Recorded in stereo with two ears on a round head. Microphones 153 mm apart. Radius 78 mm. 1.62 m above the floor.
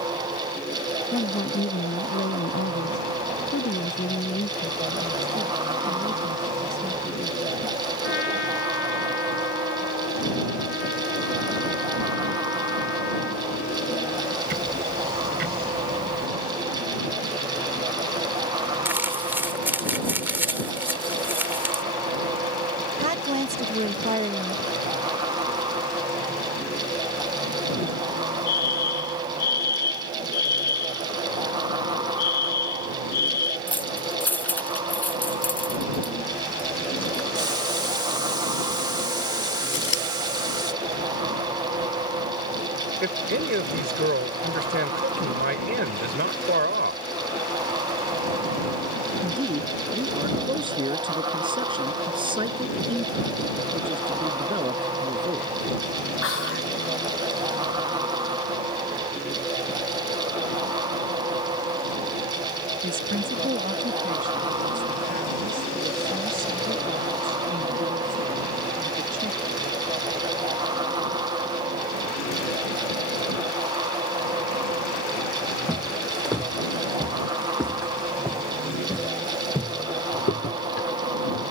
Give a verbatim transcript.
One won't even lay on others. Studios living newspaper and stuff and waiting for something inside. Pat glanced at her inquiringly. If any of these girls understand cooking, my end is not far off. Indeed, we are close here to the conception of psychic input, which is to be developed in the vote. His principal occupation was the practice of some secret arts in the warfare of the chicken.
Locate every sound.
1.1 s a woman speaking: 30° left (ahead or behind)
8.0 s a trumpet: 85° left
14.5 s ticking: 65° right (ahead or behind)
18.9 s crumpling: 15° right (ahead or behind)
23.0 s a woman speaking: 40° right (ahead or behind)
28.5 s a fire alarm: 65° left (ahead or behind)
33.7 s keys jangling: 10° left (ahead or behind)
37.3 s boiling: 25° right (ahead or behind)
39.7 s scissors: 75° left (ahead or behind)
43.0 s a man speaking: 60° right (ahead or behind)
49.2 s a man speaking: 30° right (ahead or behind)
56.2 s whispering: 85° left
62.8 s a woman speaking: 45° right (ahead or behind)
75.7 s footsteps: 15° right (ahead or behind)
80.1 s a crack: 65° left (ahead or behind)